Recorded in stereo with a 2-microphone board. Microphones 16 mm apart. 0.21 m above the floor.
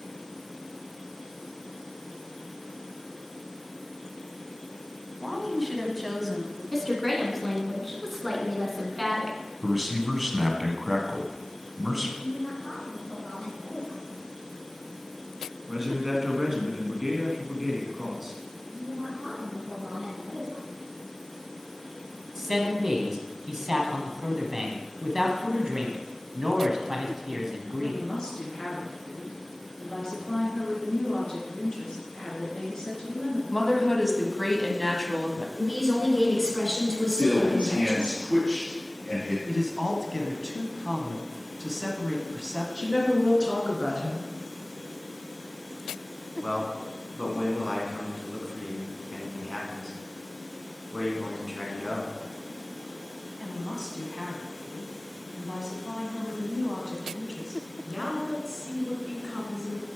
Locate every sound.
5.2 s a woman speaking: centre (ahead or behind), 1.3 m
6.7 s a woman speaking: 5° left (ahead or behind), 1.7 m
9.6 s a man speaking: 5° right (ahead or behind), 1.2 m
12.2 s a woman speaking: 60° left (ahead or behind), 3 m
15.7 s a man speaking: 20° right (ahead or behind), 1.7 m
18.7 s a woman speaking: 50° right (ahead or behind), 2.5 m
22.4 s a man speaking: 25° right (ahead or behind), 1.3 m
27.8 s a woman speaking: 45° left (ahead or behind), 3 m
33.5 s a woman speaking: 25° left (ahead or behind), 1.3 m
35.6 s a woman speaking: 35° left (ahead or behind), 2.5 m
37.2 s a man speaking: 70° left (ahead or behind), 4 m
39.5 s a man speaking: 5° right (ahead or behind), 1.2 m
42.8 s a woman speaking: 60° left (ahead or behind), 2.5 m
46.4 s a man speaking: 15° left (ahead or behind), 2 m
53.4 s a woman speaking: 30° left (ahead or behind), 1.8 m
57.8 s a woman speaking: 20° left (ahead or behind), 2 m